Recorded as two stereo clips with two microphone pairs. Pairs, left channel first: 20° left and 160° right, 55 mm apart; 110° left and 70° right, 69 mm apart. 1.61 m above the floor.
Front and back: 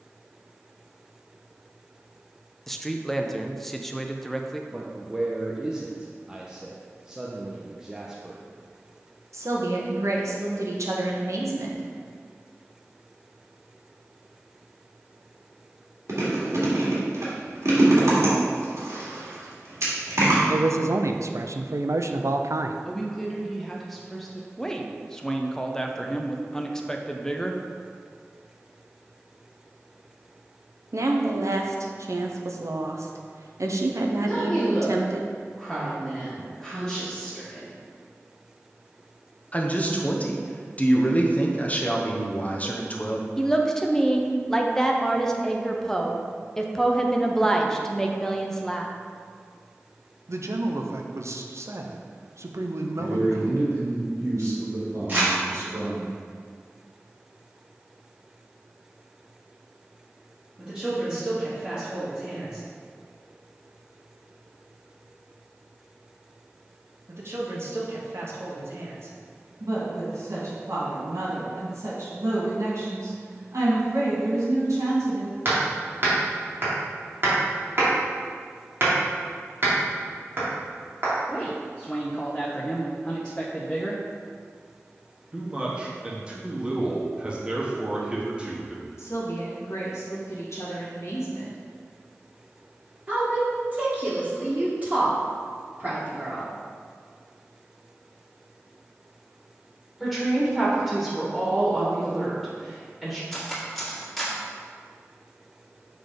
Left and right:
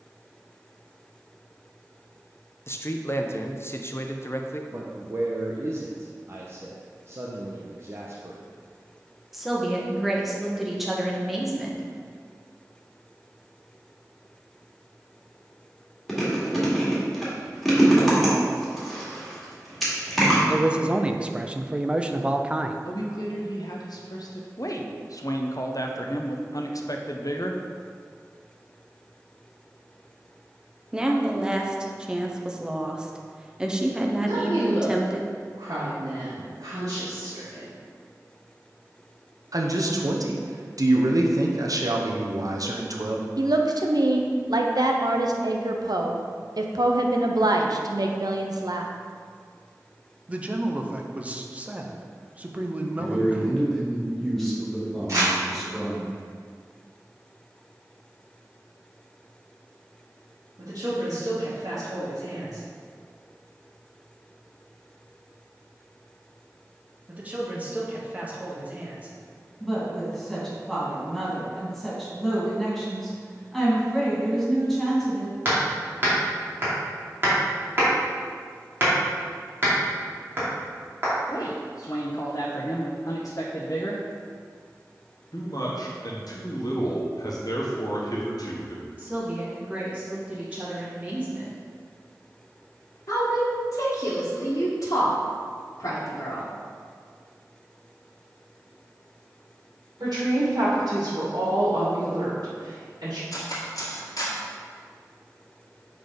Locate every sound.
2.7 s a man speaking: 95° left, 0.6 m
4.7 s a man speaking: 85° right, 0.7 m
9.3 s a woman speaking: 155° right, 1.2 m
16.1 s chewing: 155° right, 2 m
20.5 s a man speaking: 140° right, 0.5 m
22.9 s a woman speaking: 105° left, 1.2 m
24.6 s a man speaking: 95° left, 0.7 m
30.9 s a woman speaking: 145° right, 0.9 m
34.2 s a woman speaking: 75° right, 1.7 m
39.5 s a man speaking: 45° right, 0.9 m
43.4 s a woman speaking: 60° right, 0.8 m
50.3 s a man speaking: 135° right, 0.7 m
53.0 s a man speaking: 160° right, 2.5 m
55.1 s crumpling: 110° right, 2.5 m
60.6 s a man speaking: 95° right, 2.5 m
67.1 s a man speaking: 135° right, 1.5 m
69.6 s a woman speaking: 160° right, 2.5 m
75.5 s hammering: 120° right, 2.5 m
81.3 s a man speaking: 85° left, 1.0 m
85.3 s a man speaking: 130° left, 1.3 m
89.0 s a woman speaking: straight ahead, 1.5 m
93.1 s a woman speaking: 135° left, 1.5 m
100.0 s a woman speaking: 75° right, 2.5 m
103.3 s cutlery clinking: 105° left, 1.9 m